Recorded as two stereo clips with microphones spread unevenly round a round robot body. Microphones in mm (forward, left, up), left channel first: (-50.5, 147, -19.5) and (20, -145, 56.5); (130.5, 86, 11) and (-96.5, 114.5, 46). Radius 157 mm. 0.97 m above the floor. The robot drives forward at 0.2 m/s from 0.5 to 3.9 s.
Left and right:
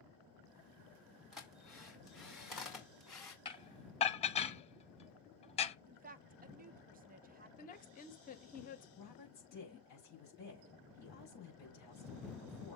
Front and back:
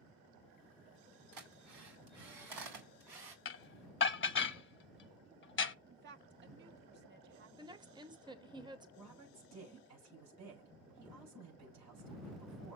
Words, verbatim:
Instant he hits Robert's dig as he was bid. He also had been to Helston before.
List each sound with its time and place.
1.3 s a drill: 165° right, 2 m; by 3.4 s 170° right, 2.5 m
3.5 s dishes clattering: 30° left, 0.8 m; by 5.8 s 35° left, 0.7 m
5.9 s a woman speaking: 145° right, 0.5 m
7.6 s a woman speaking: 100° left, 0.8 m
9.0 s a woman speaking: 160° left, 5.5 m